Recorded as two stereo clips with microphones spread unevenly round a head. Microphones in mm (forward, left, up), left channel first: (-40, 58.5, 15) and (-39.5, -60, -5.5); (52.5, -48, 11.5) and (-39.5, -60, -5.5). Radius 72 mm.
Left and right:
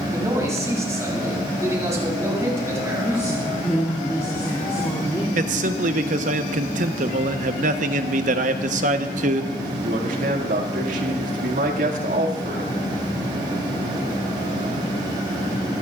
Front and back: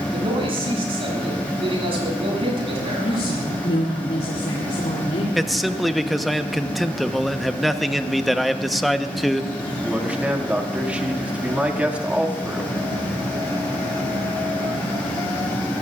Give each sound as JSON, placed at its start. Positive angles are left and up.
{"t": 0.1, "sound": "a man speaking", "azimuth_deg": -155, "distance_m": 7.5}
{"t": 3.0, "sound": "a woman speaking", "azimuth_deg": 15, "distance_m": 3.0}
{"t": 5.3, "sound": "a man speaking", "azimuth_deg": -85, "distance_m": 1.0}
{"t": 9.8, "sound": "a man speaking", "azimuth_deg": -95, "distance_m": 2.0}